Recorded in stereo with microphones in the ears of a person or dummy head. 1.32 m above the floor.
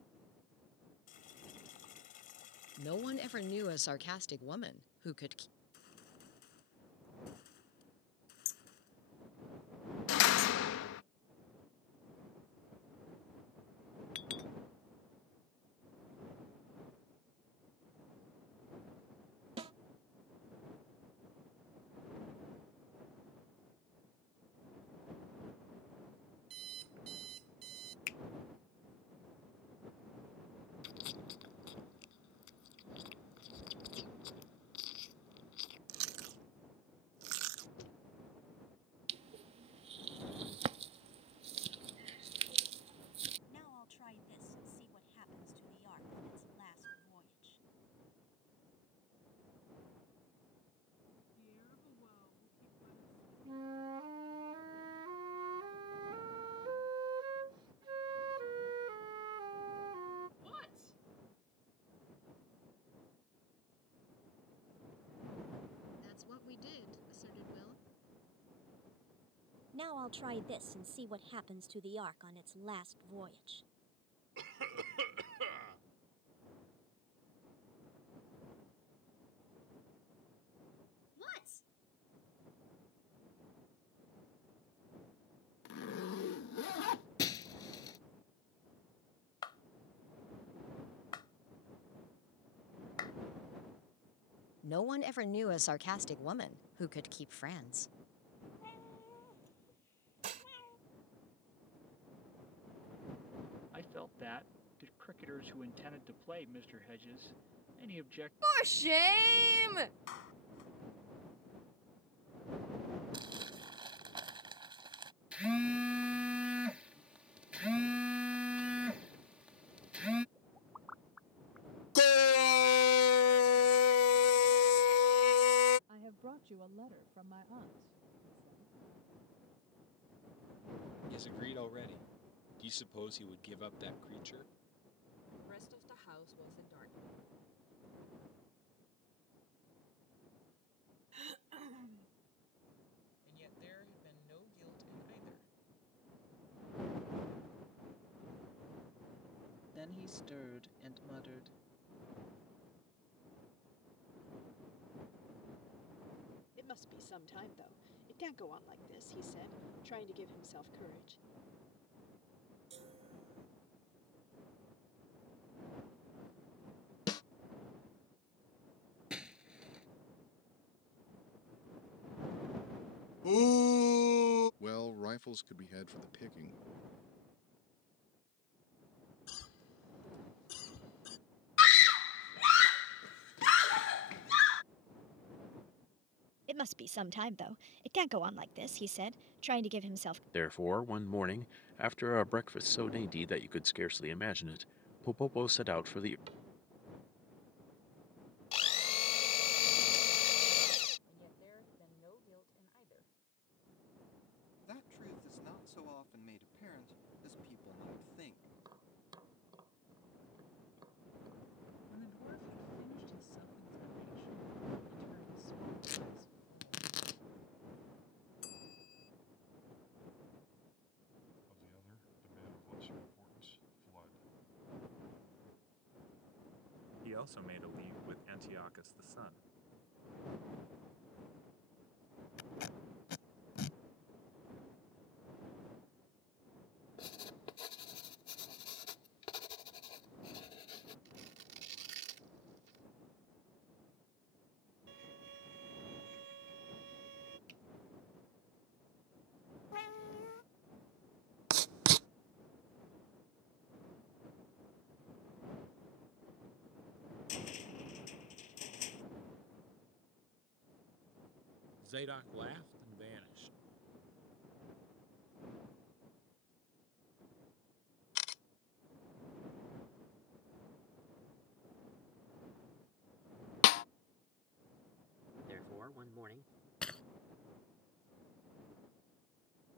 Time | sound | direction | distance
1.1 | boiling | 45° left (ahead or behind) | ?
2.8 | a woman speaking | 55° left (ahead or behind) | ?
5.6 | a gunshot | 55° left (ahead or behind) | ?
8.4 | hammering | 85° left | ?
10.1 | a door slam | 65° left (ahead or behind) | ?
14.2 | a clink | 40° left (ahead or behind) | ?
19.6 | a snare drum | 30° right (ahead or behind) | ?
26.5 | an alarm clock | 85° right | ?
28.1 | a finger snap | 50° left (ahead or behind) | ?
30.8 | chewing | 75° left (ahead or behind) | ?
35.9 | chewing | 75° right (ahead or behind) | ?
37.8 | footsteps | 70° left (ahead or behind) | ?
39.1 | crushing | 35° right (ahead or behind) | ?
43.5 | a woman speaking | 40° left (ahead or behind) | ?
46.8 | a flute | 55° right (ahead or behind) | ?
51.4 | a woman speaking | 35° left (ahead or behind) | ?
53.5 | a flute | 20° right (ahead or behind) | ?
60.4 | a woman speaking | centre (ahead or behind) | ?
66.0 | a woman speaking | 65° left (ahead or behind) | ?
69.7 | a woman speaking | 25° right (ahead or behind) | ?
74.4 | a cough | 70° right (ahead or behind) | ?
81.2 | a woman speaking | 55° left (ahead or behind) | ?
85.7 | a zipper | 55° left (ahead or behind) | ?
87.2 | breaking glass | 20° left (ahead or behind) | ?
89.4 | a clap | 25° left (ahead or behind) | ?
94.6 | a woman speaking | 65° left (ahead or behind) | ?
98.6 | a cat meowing | 15° left (ahead or behind) | ?
100.2 | dishes clattering | 40° right (ahead or behind) | ?
103.7 | a man speaking | 10° right (ahead or behind) | ?
108.4 | a shout | 15° right (ahead or behind) | ?
110.1 | a clap | 65° left (ahead or behind) | ?
113.1 | crumpling | 20° right (ahead or behind) | ?
115.3 | a phone buzzing | 5° right (ahead or behind) | ?
120.3 | a pop | centre (ahead or behind) | ?
122.0 | a shout | 75° left (ahead or behind) | ?
125.9 | a woman speaking | 35° right (ahead or behind) | ?
131.1 | a man speaking | 30° left (ahead or behind) | ?
135.4 | a woman speaking | 80° left | ?
141.1 | throat clearing | 35° right (ahead or behind) | ?
143.2 | a woman speaking | 55° left (ahead or behind) | ?
149.8 | a woman speaking | 5° right (ahead or behind) | ?
156.6 | a woman speaking | 35° left (ahead or behind) | ?
162.7 | a chime | 30° right (ahead or behind) | ?
167.1 | a snare drum | 20° left (ahead or behind) | ?
169.1 | breaking glass | centre (ahead or behind) | ?
173.2 | a shout | 70° left (ahead or behind) | ?
174.6 | a man speaking | 45° left (ahead or behind) | ?
179.3 | a cough | 85° left | ?
181.6 | a scream | 60° left (ahead or behind) | ?
186.5 | a woman speaking | 40° right (ahead or behind) | ?
190.3 | a man speaking | 5° left (ahead or behind) | ?
196.3 | a cupboard door | 30° right (ahead or behind) | ?
198.5 | a blender | 35° left (ahead or behind) | ?
201.1 | a woman speaking | 25° left (ahead or behind) | ?
204.7 | a man speaking | 40° left (ahead or behind) | ?
208.6 | tapping | 20° right (ahead or behind) | ?
211.9 | a woman speaking | 85° left | ?
215.8 | tearing paper | 45° left (ahead or behind) | ?
218.4 | a bell | 45° left (ahead or behind) | ?
221.5 | a man speaking | 10° left (ahead or behind) | ?
227.0 | a man speaking | 65° right (ahead or behind) | ?
232.4 | tape being pulled | 50° left (ahead or behind) | ?
237.0 | writing | 25° left (ahead or behind) | ?
241.1 | tearing paper | 60° right (ahead or behind) | ?
244.9 | a violin | 55° right (ahead or behind) | ?
247.5 | a finger snap | 45° right (ahead or behind) | ?
249.7 | a cat meowing | 45° left (ahead or behind) | ?
251.5 | writing | 70° right (ahead or behind) | ?
257.3 | a cupboard door | 40° left (ahead or behind) | ?
261.8 | a man speaking | 55° right (ahead or behind) | ?
268.1 | a camera shutter | 60° left (ahead or behind) | ?
273.6 | a snare drum | 40° left (ahead or behind) | ?
275.5 | a man speaking | 15° right (ahead or behind) | ?
276.8 | breaking glass | 10° left (ahead or behind) | ?